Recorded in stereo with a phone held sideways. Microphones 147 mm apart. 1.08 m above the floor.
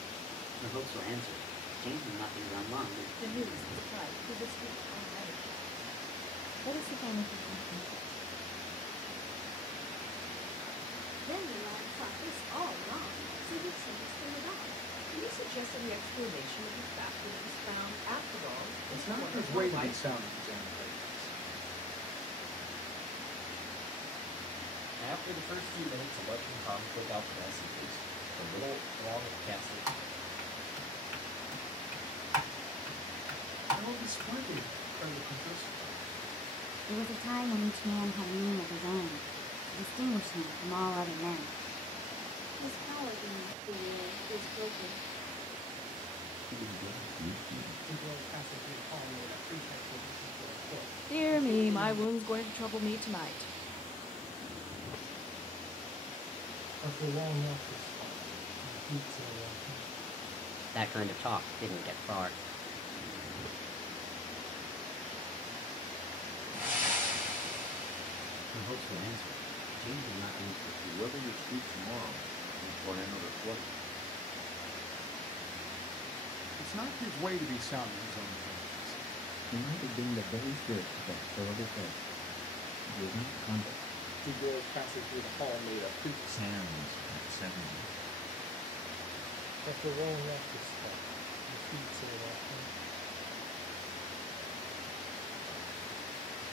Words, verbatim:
The hoax will answer. James will not be around long. The news is applied to this week already. What is the final conclusion? Then the line thought this all wrong, so he sent us to it all. Can you suggest any explanation of the fact that it was found after all? It's not his way to be found in examinations. After the first few minutes of watching Tom click out the messages, the little throng of Castle. All this splendid, cried the professor. There was a time when each man had a name of his own, to distinguish him from all other men. His power in the world is broken. Dear me, my wound's going to trouble me tonight. That kind of talk didn't get far. The hoax will answer. James did not answer. Whoever you speak tomorrow is for another flight. It's not his way to be sounding his own things. He might have been the very spirit of that terrible thing. Giving conduct. The girl passing through the hall made a creep sounds at seventy. But the wrong left is stuck. The feet say that thing.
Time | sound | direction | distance
0.6 | a man speaking | 10° right (ahead or behind) | 1.9 m
3.2 | a woman speaking | 5° right (ahead or behind) | 1.4 m
6.7 | a woman speaking | 35° left (ahead or behind) | 0.6 m
11.2 | a woman speaking | 15° right (ahead or behind) | 2 m
15.1 | a woman speaking | 40° right (ahead or behind) | 3.5 m
18.9 | a man speaking | 20° right (ahead or behind) | 3 m
25.0 | a man speaking | 10° right (ahead or behind) | 2 m
29.9 | typing on a keyboard | 25° right (ahead or behind) | 3 m
33.8 | a man speaking | 10° right (ahead or behind) | 2 m
36.9 | a woman speaking | 5° left (ahead or behind) | 0.9 m
42.6 | a woman speaking | 25° right (ahead or behind) | 2.5 m
46.5 | a man speaking | 55° right (ahead or behind) | 1.8 m
47.9 | a man speaking | 10° right (ahead or behind) | 2.5 m
51.1 | a woman speaking | 10° left (ahead or behind) | 0.6 m
56.8 | a man speaking | 15° right (ahead or behind) | 2.5 m
60.7 | a man speaking | 10° right (ahead or behind) | 0.7 m
66.5 | breathing | 10° right (ahead or behind) | 2.5 m
68.5 | a man speaking | 40° right (ahead or behind) | 3.5 m
70.7 | a man speaking | 10° right (ahead or behind) | 1.4 m
76.6 | a man speaking | centre (ahead or behind) | 0.9 m
79.5 | a man speaking | 20° left (ahead or behind) | 0.9 m
84.2 | a man speaking | 60° left (ahead or behind) | 1.0 m
86.2 | a man speaking | 20° right (ahead or behind) | 3.5 m
89.7 | a man speaking | 80° right | 0.6 m